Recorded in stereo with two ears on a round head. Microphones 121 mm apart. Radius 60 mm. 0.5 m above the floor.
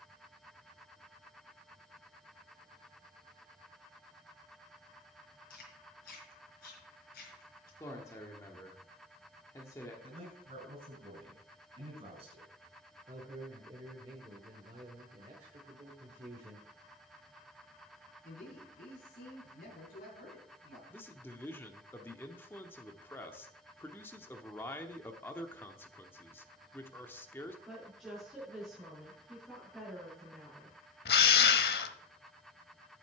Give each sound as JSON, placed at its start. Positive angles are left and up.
{"t": 5.5, "sound": "chewing", "side_deg": 80, "distance_m": 4.5}
{"t": 7.8, "sound": "a man speaking", "side_deg": 25, "distance_m": 1.4}
{"t": 10.0, "sound": "a man speaking", "side_deg": -45, "distance_m": 7.0}
{"t": 13.1, "sound": "a man speaking", "side_deg": -35, "distance_m": 1.5}
{"t": 18.2, "sound": "a man speaking", "side_deg": 70, "distance_m": 3.5}
{"t": 20.9, "sound": "a man speaking", "side_deg": 15, "distance_m": 0.9}
{"t": 27.6, "sound": "a woman speaking", "side_deg": 5, "distance_m": 6.0}
{"t": 31.1, "sound": "a drill", "side_deg": 85, "distance_m": 0.9}